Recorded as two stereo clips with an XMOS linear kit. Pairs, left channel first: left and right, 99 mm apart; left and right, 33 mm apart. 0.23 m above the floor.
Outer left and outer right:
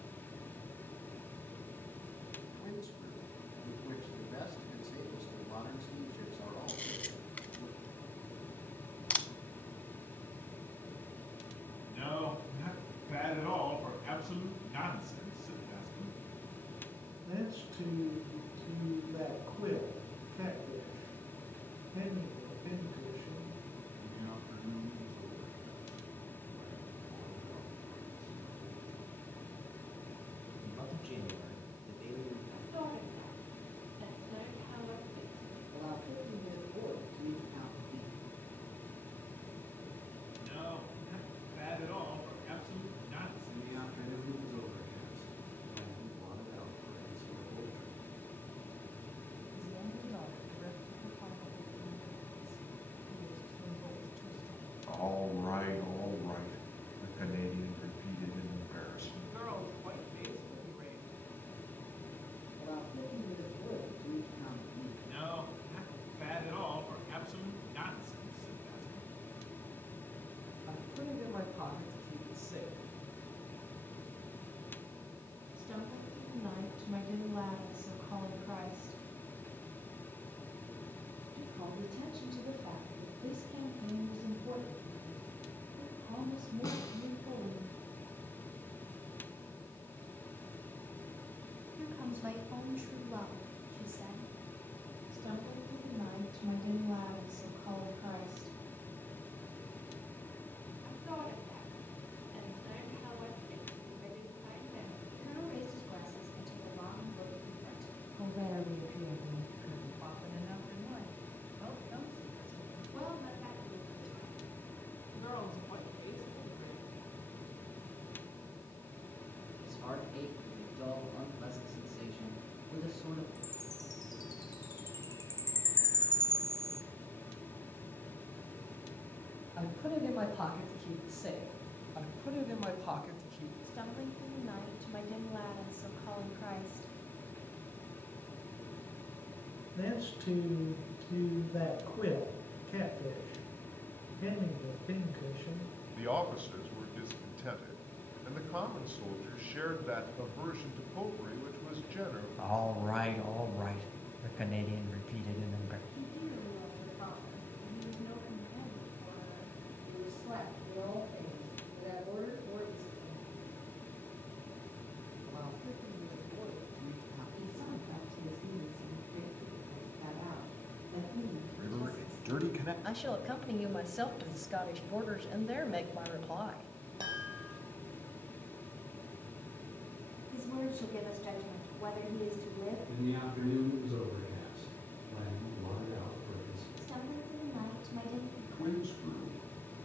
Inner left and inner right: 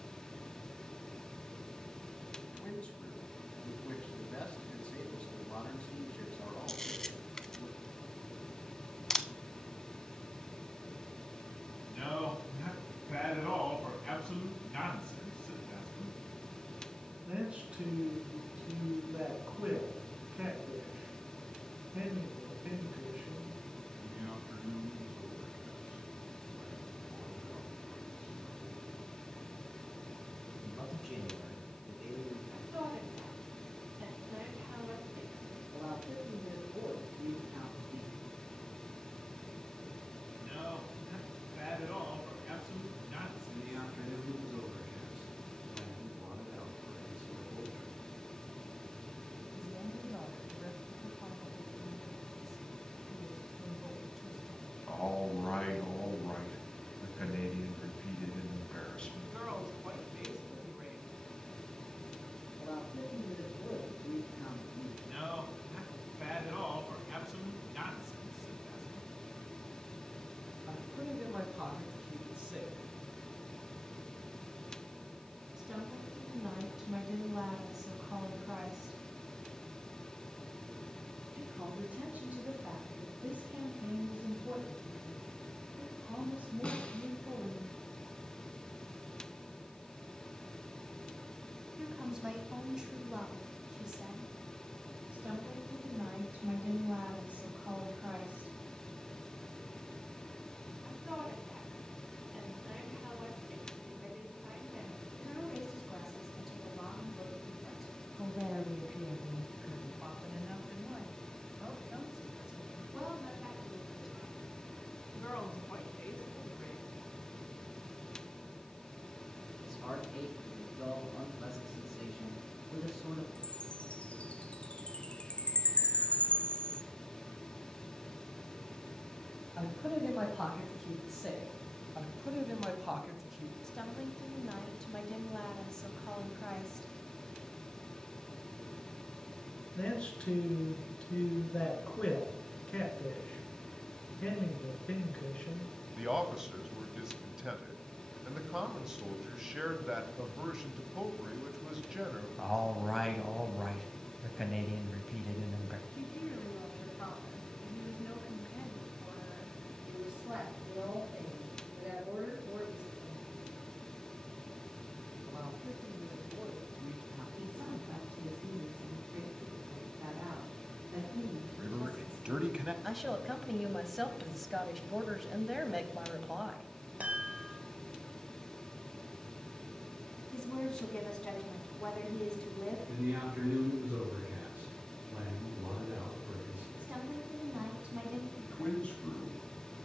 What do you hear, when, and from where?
2.4 s a man speaking: 40° left (ahead or behind), 2.0 m
6.7 s a camera shutter: 15° left (ahead or behind), 0.5 m
11.9 s a man speaking: 5° left (ahead or behind), 1.9 m
17.2 s a man speaking: 35° right (ahead or behind), 2.5 m
23.9 s a man speaking: 45° right (ahead or behind), 3 m
30.6 s a man speaking: 10° right (ahead or behind), 2.5 m
32.5 s a woman speaking: 75° right (ahead or behind), 4.5 m
35.7 s a man speaking: 75° right (ahead or behind), 4 m
40.4 s a man speaking: 10° right (ahead or behind), 4.5 m
43.5 s a man speaking: 30° right (ahead or behind), 2.5 m
49.5 s a woman speaking: centre (ahead or behind), 1.7 m
54.9 s a man speaking: 30° left (ahead or behind), 1.8 m
59.2 s a woman speaking: 20° right (ahead or behind), 1.7 m
62.6 s a man speaking: 45° left (ahead or behind), 3.5 m
65.0 s a man speaking: 5° right (ahead or behind), 2 m
70.7 s a man speaking: 30° right (ahead or behind), 3 m
75.6 s a woman speaking: 15° right (ahead or behind), 2 m
81.3 s a woman speaking: 50° right (ahead or behind), 4 m
86.6 s a snare drum: 35° left (ahead or behind), 1.1 m
91.8 s a woman speaking: 20° right (ahead or behind), 1.3 m
95.1 s a woman speaking: 45° right (ahead or behind), 5 m
100.8 s a woman speaking: 10° right (ahead or behind), 4.5 m
105.1 s a woman speaking: centre (ahead or behind), 4.5 m
108.2 s a woman speaking: 25° right (ahead or behind), 1.2 m
110.0 s a woman speaking: 20° right (ahead or behind), 1.6 m
112.9 s a woman speaking: 10° right (ahead or behind), 5.5 m
115.1 s a woman speaking: 55° left (ahead or behind), 1.8 m
119.6 s a man speaking: centre (ahead or behind), 3 m
123.3 s a chime: 40° left (ahead or behind), 0.5 m
129.6 s a man speaking: 5° left (ahead or behind), 1.5 m
131.9 s a man speaking: 5° right (ahead or behind), 1.2 m
133.6 s a woman speaking: 20° left (ahead or behind), 1.3 m
139.8 s a man speaking: 30° left (ahead or behind), 2.5 m
146.0 s a man speaking: 15° right (ahead or behind), 1.0 m
152.4 s a man speaking: 5° left (ahead or behind), 1.1 m
155.9 s a woman speaking: 50° left (ahead or behind), 3 m
159.8 s a woman speaking: 30° right (ahead or behind), 4.5 m
165.3 s a man speaking: 30° right (ahead or behind), 1.4 m
167.3 s a woman speaking: 75° right (ahead or behind), 5 m
171.4 s a man speaking: 25° right (ahead or behind), 1.0 m
172.8 s a woman speaking: centre (ahead or behind), 1.0 m
177.0 s a chime: 50° right (ahead or behind), 1.4 m
180.3 s a woman speaking: 20° left (ahead or behind), 2.5 m
182.9 s a man speaking: 65° right (ahead or behind), 3.5 m
186.8 s a woman speaking: 45° right (ahead or behind), 2.0 m
188.4 s a man speaking: 45° left (ahead or behind), 2.5 m